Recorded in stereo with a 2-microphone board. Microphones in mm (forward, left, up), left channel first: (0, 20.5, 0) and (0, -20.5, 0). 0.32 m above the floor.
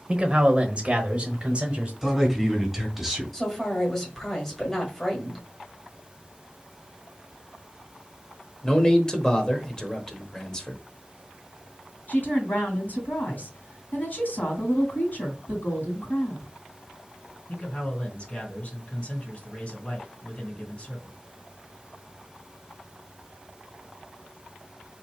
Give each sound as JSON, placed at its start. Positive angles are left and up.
{"t": 0.1, "sound": "a man speaking", "side_deg": -30, "distance_m": 0.9}
{"t": 2.0, "sound": "a man speaking", "side_deg": -5, "distance_m": 1.6}
{"t": 3.3, "sound": "a woman speaking", "side_deg": 5, "distance_m": 1.5}
{"t": 8.6, "sound": "a man speaking", "side_deg": 20, "distance_m": 0.9}
{"t": 12.1, "sound": "a woman speaking", "side_deg": 55, "distance_m": 2.0}
{"t": 17.5, "sound": "a man speaking", "side_deg": 35, "distance_m": 2.5}